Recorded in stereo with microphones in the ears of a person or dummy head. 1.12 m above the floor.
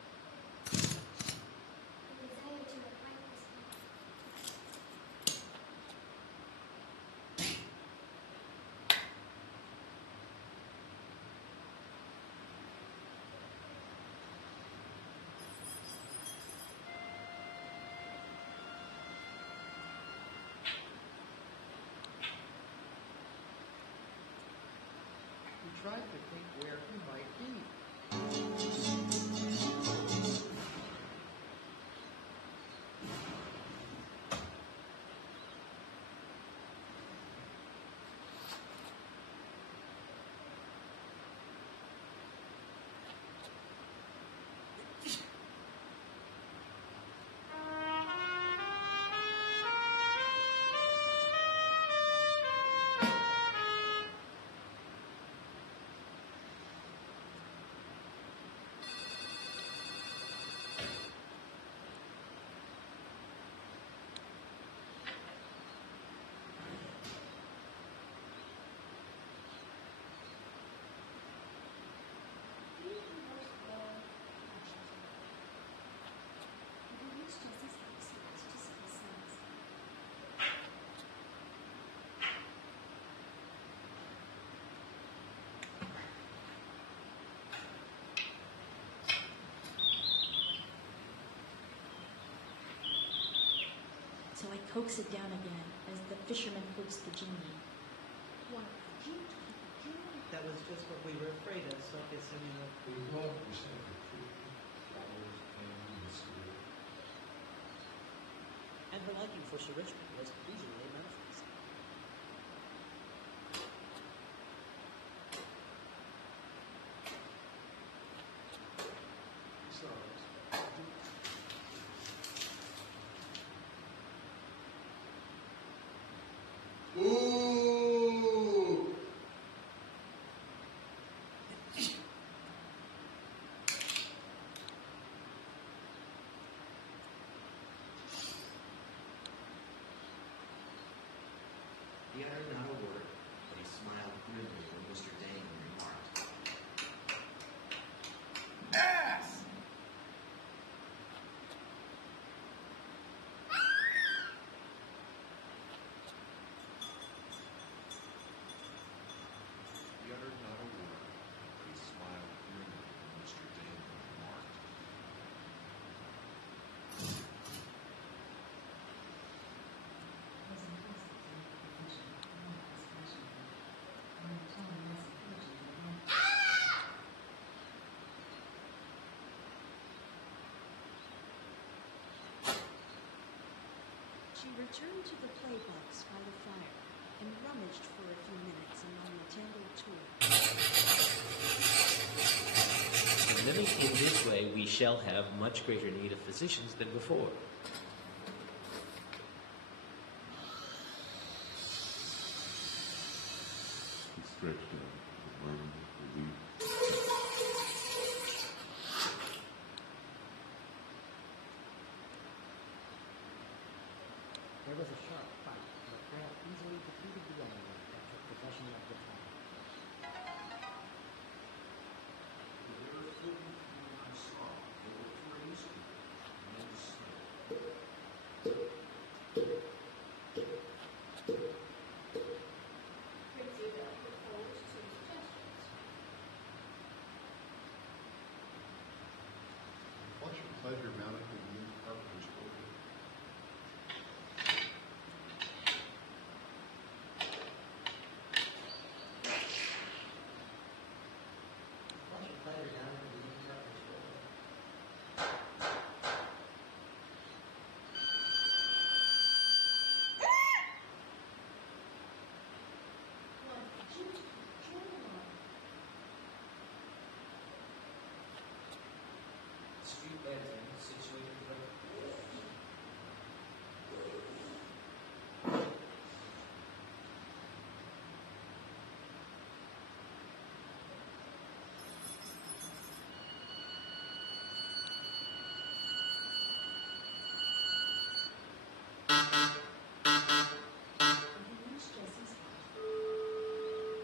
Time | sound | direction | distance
0.7 | a drill | 55° left (ahead or behind) | 0.5 m
2.1 | a woman speaking | centre (ahead or behind) | 2.5 m
3.7 | scissors | 35° left (ahead or behind) | 0.9 m
7.4 | a clunk | centre (ahead or behind) | 2 m
8.9 | a clap | 35° left (ahead or behind) | 0.6 m
15.4 | keys jangling | 65° left (ahead or behind) | 1.8 m
16.8 | a flute | 50° left (ahead or behind) | 0.5 m
20.6 | a whoosh | 40° left (ahead or behind) | 1.2 m
25.6 | a woman speaking | 15° left (ahead or behind) | 0.8 m
28.1 | a guitar | 35° right (ahead or behind) | 1.5 m
30.5 | an explosion | 10° left (ahead or behind) | 1.9 m
33.6 | a drawer | 45° left (ahead or behind) | 0.9 m
38.0 | a zipper | 45° left (ahead or behind) | 0.8 m
44.8 | a sneeze | 50° right (ahead or behind) | 0.6 m
47.5 | a trumpet | 55° left (ahead or behind) | 0.8 m
53.0 | a snare drum | 5° left (ahead or behind) | 1.3 m
58.8 | a ringtone | 55° left (ahead or behind) | 1.0 m
60.8 | a thud | 5° left (ahead or behind) | 1.7 m
65.1 | a drawer | centre (ahead or behind) | 1.6 m
67.0 | a microwave | 5° left (ahead or behind) | 4.5 m
72.8 | a woman speaking | 30° right (ahead or behind) | 3 m
76.9 | a woman speaking | 80° left | 1.9 m
80.4 | a whoosh | 80° left | 2.5 m
85.6 | a splash | 10° right (ahead or behind) | 0.5 m
87.5 | chopping | 85° left | 2.5 m
89.8 | a bird | 40° left (ahead or behind) | 1.1 m
94.4 | a woman speaking | 5° right (ahead or behind) | 0.6 m
98.5 | a woman speaking | 20° left (ahead or behind) | 0.6 m
100.3 | a man speaking | 10° right (ahead or behind) | 0.8 m
102.8 | a man speaking | 20° left (ahead or behind) | 3.5 m
108.9 | a man speaking | 50° right (ahead or behind) | 0.5 m
113.5 | hammering | 5° right (ahead or behind) | 3 m
119.7 | a man speaking | 25° right (ahead or behind) | 1.1 m
121.0 | crumpling | 45° left (ahead or behind) | 1.2 m
126.9 | a shout | 30° right (ahead or behind) | 4.5 m
131.5 | a sneeze | 55° right (ahead or behind) | 1.1 m
133.7 | crushing | 40° left (ahead or behind) | 0.8 m
138.0 | a dropped coin | 65° left (ahead or behind) | 2 m
142.1 | a man speaking | 50° left (ahead or behind) | 1.9 m
145.8 | a clap | 30° right (ahead or behind) | 4 m
148.6 | a shout | 15° right (ahead or behind) | 0.7 m
153.5 | a baby crying | 65° left (ahead or behind) | 0.9 m
156.6 | a bell | 85° left | 2.5 m
160.0 | a man speaking | 5° left (ahead or behind) | 0.9 m
166.9 | a drill | 20° left (ahead or behind) | 3 m
170.4 | a woman speaking | 70° left (ahead or behind) | 1.3 m
176.1 | a scream | 20° left (ahead or behind) | 3 m
182.4 | a whoosh | 20° left (ahead or behind) | 0.8 m
184.3 | a woman speaking | 65° left (ahead or behind) | 0.5 m
190.2 | writing | 30° right (ahead or behind) | 0.8 m
193.3 | a man speaking | 70° left (ahead or behind) | 0.6 m
197.6 | a drawer | 50° left (ahead or behind) | 0.6 m
200.2 | sawing | 15° right (ahead or behind) | 2.5 m
204.2 | a man speaking | 70° left (ahead or behind) | 0.6 m
206.6 | dripping | 45° left (ahead or behind) | 2.5 m
208.6 | a zipper | centre (ahead or behind) | 2.0 m
214.7 | a man speaking | 70° left (ahead or behind) | 0.5 m
220.0 | a ringtone | centre (ahead or behind) | 0.8 m
222.6 | a man speaking | 90° left | 3 m
227.5 | a pop | 15° left (ahead or behind) | 1.6 m
233.3 | a woman speaking | 45° left (ahead or behind) | 2.5 m
240.0 | a man speaking | 10° right (ahead or behind) | 1.1 m
243.9 | a dropped coin | 5° right (ahead or behind) | 1.1 m
248.5 | a bird | centre (ahead or behind) | 4.5 m
252.0 | a man speaking | 15° left (ahead or behind) | 3 m
255.2 | a gunshot | 10° left (ahead or behind) | 1.4 m
257.9 | a violin | 50° left (ahead or behind) | 1.2 m
260.2 | a baby crying | 40° right (ahead or behind) | 0.7 m
263.4 | a woman speaking | 35° right (ahead or behind) | 4 m
269.8 | a man speaking | 15° right (ahead or behind) | 4.5 m
271.8 | a zipper | 55° left (ahead or behind) | 1.4 m
275.4 | a thud | 10° left (ahead or behind) | 0.9 m
281.8 | keys jangling | 30° right (ahead or behind) | 4 m
283.1 | a violin | 30° right (ahead or behind) | 4.5 m
289.1 | an alarm | 30° left (ahead or behind) | 1.1 m
291.3 | a woman speaking | 10° right (ahead or behind) | 3 m
292.7 | a bell | 35° right (ahead or behind) | 1.8 m